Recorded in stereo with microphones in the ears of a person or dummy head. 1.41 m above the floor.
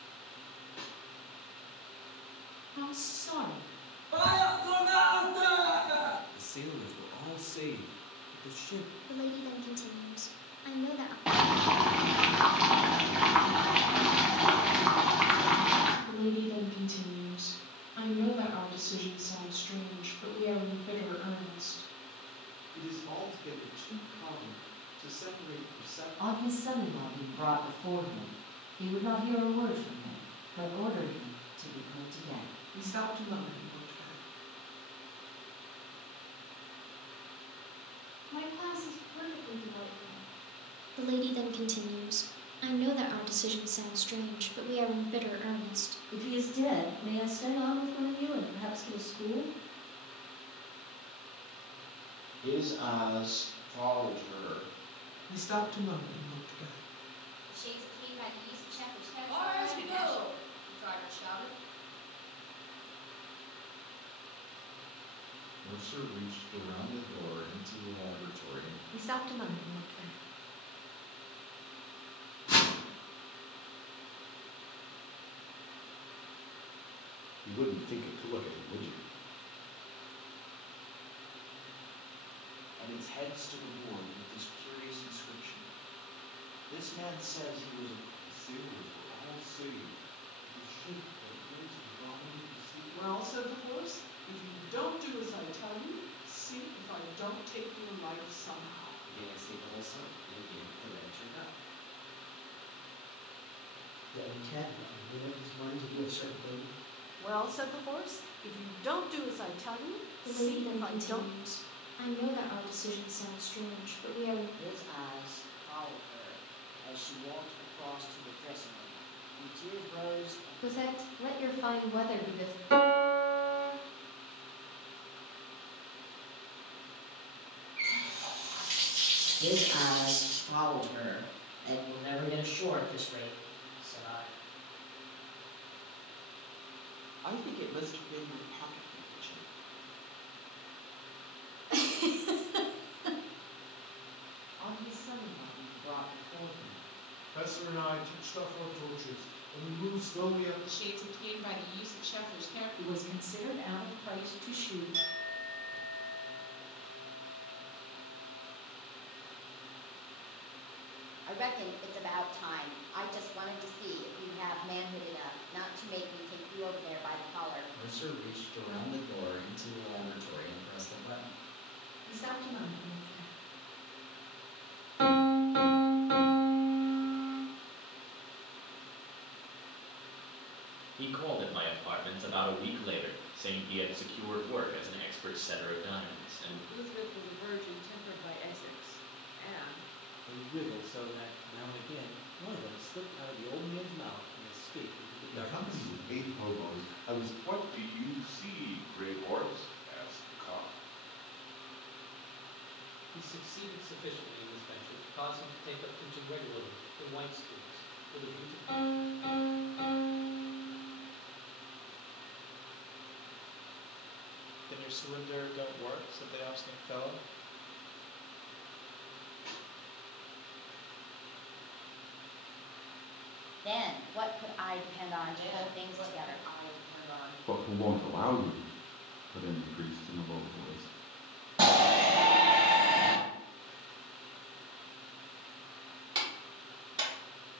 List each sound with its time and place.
0.8 s a snare drum: 15° left (ahead or behind), 0.8 m
2.8 s a woman speaking: 70° left (ahead or behind), 1.3 m
4.1 s a scream: 60° right (ahead or behind), 0.6 m
6.3 s a man speaking: 65° left (ahead or behind), 0.6 m
9.1 s a woman speaking: 65° left (ahead or behind), 0.5 m
11.3 s boiling: 5° right (ahead or behind), 0.5 m
16.1 s a woman speaking: 35° left (ahead or behind), 2.0 m
22.7 s a man speaking: 30° left (ahead or behind), 1.7 m
26.2 s a woman speaking: 25° right (ahead or behind), 1.9 m
32.7 s a woman speaking: 40° right (ahead or behind), 1.4 m
38.3 s a woman speaking: 40° left (ahead or behind), 2.0 m
41.0 s a woman speaking: 45° right (ahead or behind), 0.5 m
46.1 s a woman speaking: 15° left (ahead or behind), 1.1 m
52.4 s a man speaking: 20° right (ahead or behind), 1.8 m
55.3 s a woman speaking: 65° left (ahead or behind), 1.3 m
57.5 s a woman speaking: 25° right (ahead or behind), 1.2 m
59.3 s a woman speaking: 40° right (ahead or behind), 0.5 m
65.6 s a man speaking: 15° right (ahead or behind), 0.6 m
68.9 s a woman speaking: 5° right (ahead or behind), 0.6 m
72.5 s a whoosh: 20° left (ahead or behind), 1.2 m
77.5 s a man speaking: 35° left (ahead or behind), 0.5 m
82.8 s a man speaking: 25° left (ahead or behind), 1.6 m
88.2 s a man speaking: 25° right (ahead or behind), 0.8 m
92.9 s a woman speaking: 50° left (ahead or behind), 1.2 m
99.1 s a man speaking: 10° left (ahead or behind), 1.0 m
104.1 s a man speaking: 60° left (ahead or behind), 1.3 m
107.2 s a woman speaking: centre (ahead or behind), 0.6 m
110.2 s a woman speaking: 50° left (ahead or behind), 0.6 m
114.6 s a man speaking: 5° right (ahead or behind), 0.5 m
120.6 s a woman speaking: 50° left (ahead or behind), 0.8 m
122.7 s a piano: 60° right (ahead or behind), 1.1 m
127.8 s a running tap: 35° right (ahead or behind), 1.4 m
129.4 s a man speaking: 60° right (ahead or behind), 1.1 m
131.9 s a man speaking: 30° left (ahead or behind), 1.9 m
137.2 s a woman speaking: 30° right (ahead or behind), 0.6 m
141.7 s a giggle: 75° right (ahead or behind), 0.5 m
144.6 s a woman speaking: 25° right (ahead or behind), 0.7 m
147.3 s a man speaking: 40° left (ahead or behind), 1.9 m
150.6 s a woman speaking: 20° left (ahead or behind), 1.2 m
152.8 s a woman speaking: 15° right (ahead or behind), 1.1 m
154.9 s a clink: 50° right (ahead or behind), 0.8 m
161.3 s a woman speaking: 20° right (ahead or behind), 0.7 m
167.7 s a man speaking: 35° left (ahead or behind), 1.4 m
172.1 s a woman speaking: 35° left (ahead or behind), 2.0 m
175.0 s a piano: 75° right (ahead or behind), 0.8 m
181.0 s a man speaking: 30° right (ahead or behind), 0.7 m
186.7 s a woman speaking: 55° left (ahead or behind), 0.6 m
190.3 s a man speaking: 20° left (ahead or behind), 0.6 m
195.3 s a man speaking: 55° left (ahead or behind), 1.1 m
197.4 s a man speaking: 20° left (ahead or behind), 1.8 m
203.1 s a man speaking: 40° left (ahead or behind), 0.9 m
208.7 s a piano: 35° left (ahead or behind), 1.9 m
214.7 s a man speaking: 30° left (ahead or behind), 0.6 m
219.4 s a snare drum: 15° right (ahead or behind), 1.4 m
223.6 s a woman speaking: 5° left (ahead or behind), 0.5 m
225.4 s a woman speaking: 70° right (ahead or behind), 0.7 m
227.5 s a man speaking: 25° left (ahead or behind), 0.5 m
231.6 s a shout: 25° right (ahead or behind), 1.8 m
236.2 s a clap: 30° right (ahead or behind), 1.2 m